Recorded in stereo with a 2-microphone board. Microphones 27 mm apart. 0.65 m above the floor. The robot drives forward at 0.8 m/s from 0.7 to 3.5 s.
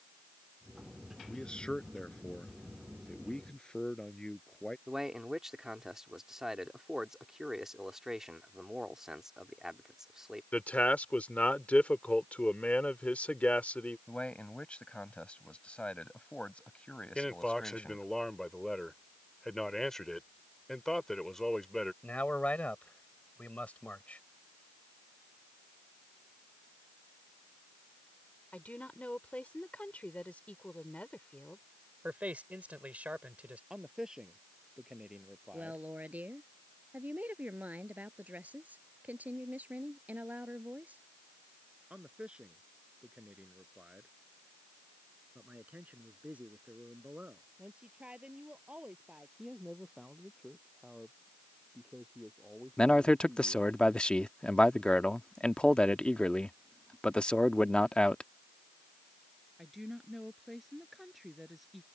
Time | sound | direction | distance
1.3 | a man speaking | 35° left (ahead or behind) | ?
4.9 | a man speaking | 20° right (ahead or behind) | ?
10.5 | a man speaking | 65° left (ahead or behind) | ?
14.1 | a man speaking | 50° left (ahead or behind) | ?
17.1 | a man speaking | 15° left (ahead or behind) | ?
22.0 | a man speaking | 65° left (ahead or behind) | ?
28.5 | a woman speaking | 70° left (ahead or behind) | ?
32.0 | a man speaking | 65° right (ahead or behind) | ?
33.7 | a man speaking | 25° right (ahead or behind) | ?
35.5 | a woman speaking | 75° right (ahead or behind) | ?
41.9 | a man speaking | 40° right (ahead or behind) | ?
45.4 | a man speaking | 65° right (ahead or behind) | ?
47.6 | a woman speaking | 45° right (ahead or behind) | ?
49.4 | a man speaking | 5° right (ahead or behind) | ?
52.8 | a man speaking | 40° left (ahead or behind) | ?
59.6 | a woman speaking | centre (ahead or behind) | ?